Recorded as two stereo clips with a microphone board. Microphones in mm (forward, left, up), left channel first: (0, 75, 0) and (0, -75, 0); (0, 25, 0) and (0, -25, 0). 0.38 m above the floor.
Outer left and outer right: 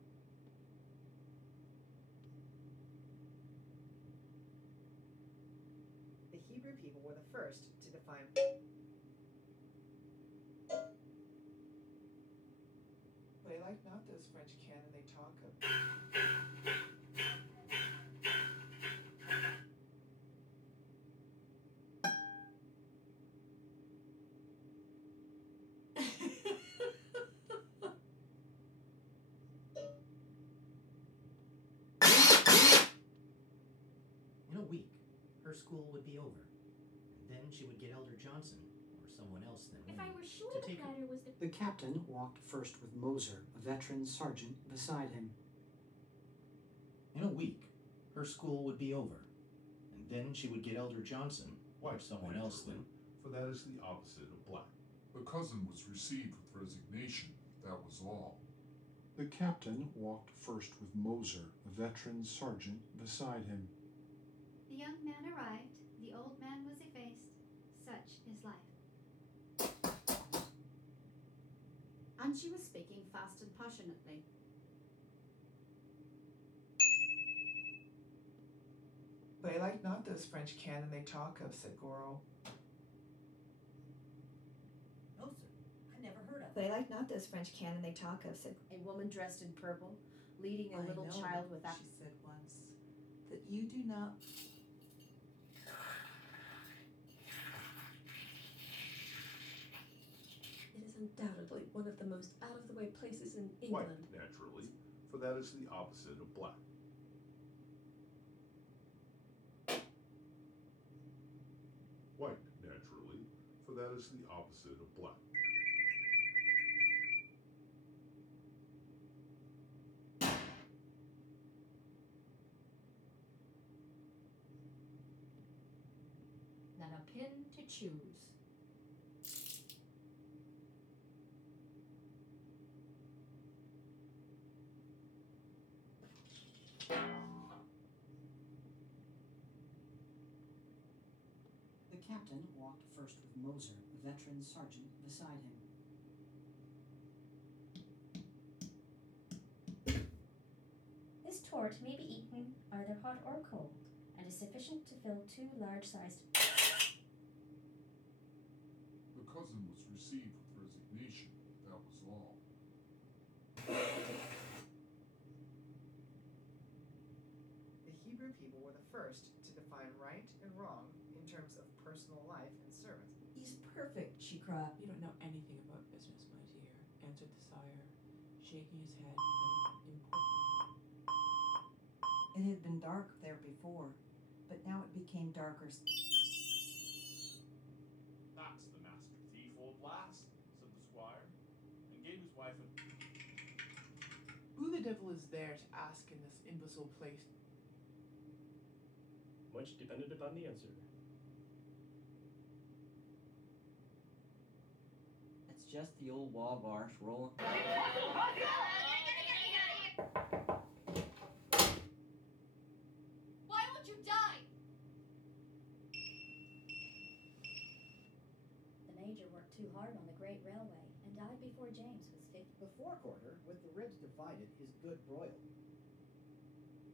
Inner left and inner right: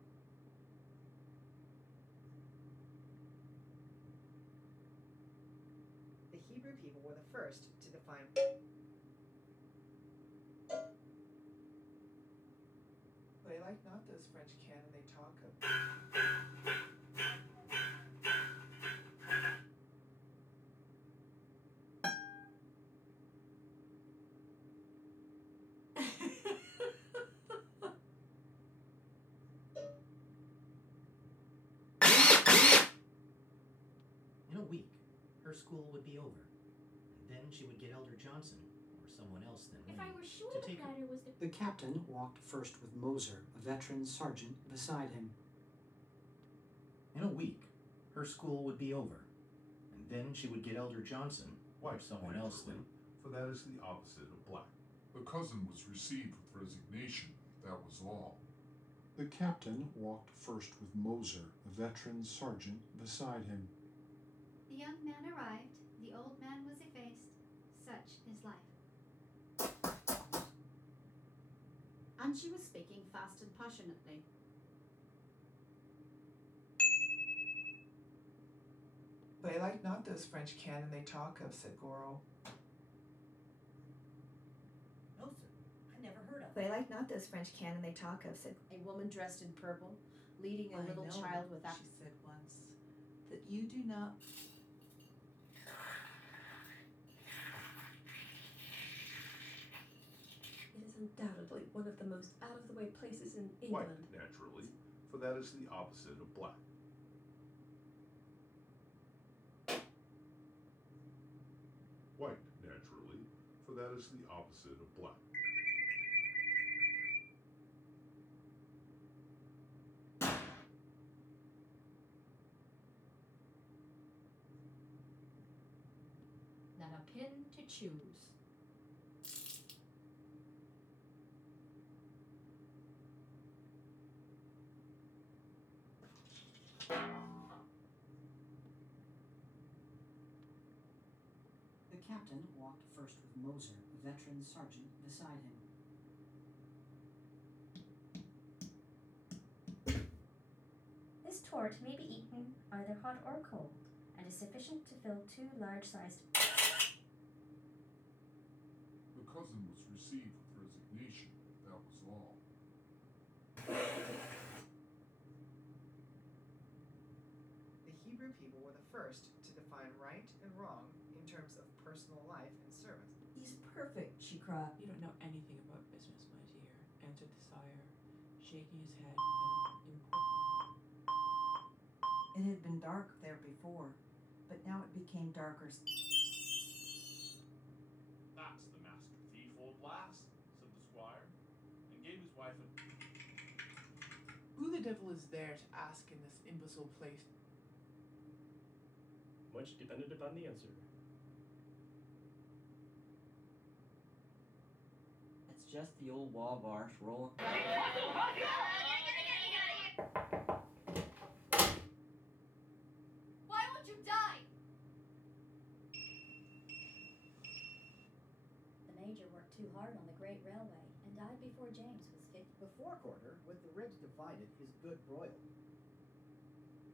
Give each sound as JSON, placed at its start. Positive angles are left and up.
{"t": 6.3, "sound": "a man speaking", "side_deg": -10, "distance_m": 0.9}
{"t": 8.4, "sound": "a cowbell", "side_deg": -5, "distance_m": 1.2}
{"t": 10.7, "sound": "a cowbell", "side_deg": -15, "distance_m": 1.4}
{"t": 13.4, "sound": "a woman speaking", "side_deg": 45, "distance_m": 1.7}
{"t": 15.6, "sound": "hammering", "side_deg": 80, "distance_m": 1.0}
{"t": 22.0, "sound": "a guitar", "side_deg": 30, "distance_m": 0.7}
{"t": 25.9, "sound": "a giggle", "side_deg": -45, "distance_m": 0.8}
{"t": 29.8, "sound": "a cowbell", "side_deg": 30, "distance_m": 1.3}
{"t": 32.0, "sound": "a drill", "side_deg": 25, "distance_m": 0.5}
{"t": 34.5, "sound": "a man speaking", "side_deg": -15, "distance_m": 1.3}
{"t": 39.9, "sound": "a woman speaking", "side_deg": 0, "distance_m": 1.6}
{"t": 41.4, "sound": "a man speaking", "side_deg": -5, "distance_m": 0.8}
{"t": 47.1, "sound": "a man speaking", "side_deg": 45, "distance_m": 1.4}
{"t": 51.8, "sound": "a man speaking", "side_deg": 45, "distance_m": 2.0}
{"t": 55.1, "sound": "a man speaking", "side_deg": 25, "distance_m": 1.4}
{"t": 59.2, "sound": "a man speaking", "side_deg": -10, "distance_m": 0.8}
{"t": 64.7, "sound": "a woman speaking", "side_deg": 10, "distance_m": 1.0}
{"t": 69.6, "sound": "running footsteps", "side_deg": 65, "distance_m": 0.8}
{"t": 72.2, "sound": "a woman speaking", "side_deg": -15, "distance_m": 1.0}
{"t": 76.8, "sound": "a chime", "side_deg": 30, "distance_m": 1.2}
{"t": 79.4, "sound": "a woman speaking", "side_deg": 10, "distance_m": 1.2}
{"t": 82.4, "sound": "a microwave", "side_deg": 60, "distance_m": 2.0}
{"t": 85.2, "sound": "a man speaking", "side_deg": -10, "distance_m": 1.3}
{"t": 86.5, "sound": "a woman speaking", "side_deg": 40, "distance_m": 1.0}
{"t": 88.7, "sound": "a woman speaking", "side_deg": 10, "distance_m": 0.9}
{"t": 90.7, "sound": "a woman speaking", "side_deg": 20, "distance_m": 0.9}
{"t": 94.2, "sound": "a crack", "side_deg": 40, "distance_m": 1.9}
{"t": 100.7, "sound": "a woman speaking", "side_deg": 35, "distance_m": 1.3}
{"t": 103.7, "sound": "a man speaking", "side_deg": 20, "distance_m": 0.9}
{"t": 109.7, "sound": "a pop", "side_deg": 10, "distance_m": 0.9}
{"t": 112.2, "sound": "a man speaking", "side_deg": -20, "distance_m": 1.1}
{"t": 115.3, "sound": "an alarm", "side_deg": 30, "distance_m": 1.8}
{"t": 120.2, "sound": "a gunshot", "side_deg": 65, "distance_m": 0.7}
{"t": 126.8, "sound": "a woman speaking", "side_deg": -20, "distance_m": 1.1}
{"t": 129.2, "sound": "crumpling", "side_deg": 20, "distance_m": 0.7}
{"t": 136.0, "sound": "footsteps", "side_deg": 70, "distance_m": 1.0}
{"t": 141.9, "sound": "a man speaking", "side_deg": 35, "distance_m": 1.6}
{"t": 147.8, "sound": "tapping", "side_deg": 55, "distance_m": 0.8}
{"t": 149.9, "sound": "a thud", "side_deg": 75, "distance_m": 1.3}
{"t": 151.2, "sound": "a woman speaking", "side_deg": 45, "distance_m": 1.9}
{"t": 156.3, "sound": "a camera shutter", "side_deg": 50, "distance_m": 1.7}
{"t": 159.2, "sound": "a man speaking", "side_deg": 45, "distance_m": 1.7}
{"t": 163.6, "sound": "a cough", "side_deg": 40, "distance_m": 1.9}
{"t": 167.9, "sound": "a man speaking", "side_deg": 15, "distance_m": 1.2}
{"t": 173.3, "sound": "a woman speaking", "side_deg": 55, "distance_m": 1.5}
{"t": 174.8, "sound": "a woman speaking", "side_deg": 25, "distance_m": 0.9}
{"t": 179.2, "sound": "an alarm", "side_deg": 20, "distance_m": 0.6}
{"t": 182.3, "sound": "a woman speaking", "side_deg": 35, "distance_m": 1.3}
{"t": 185.9, "sound": "a chime", "side_deg": -10, "distance_m": 1.0}
{"t": 188.4, "sound": "a man speaking", "side_deg": 20, "distance_m": 1.2}
{"t": 192.8, "sound": "typing on a keyboard", "side_deg": 60, "distance_m": 1.3}
{"t": 194.6, "sound": "a woman speaking", "side_deg": 10, "distance_m": 1.0}
{"t": 199.5, "sound": "a man speaking", "side_deg": -5, "distance_m": 1.0}
{"t": 205.5, "sound": "a man speaking", "side_deg": -25, "distance_m": 0.8}
{"t": 207.4, "sound": "a shout", "side_deg": -20, "distance_m": 0.9}
{"t": 210.0, "sound": "knocking", "side_deg": -35, "distance_m": 0.6}
{"t": 213.5, "sound": "a shout", "side_deg": 45, "distance_m": 1.4}
{"t": 215.9, "sound": "a sliding door", "side_deg": -55, "distance_m": 0.6}
{"t": 218.9, "sound": "a woman speaking", "side_deg": 25, "distance_m": 1.3}
{"t": 222.6, "sound": "a man speaking", "side_deg": 30, "distance_m": 1.2}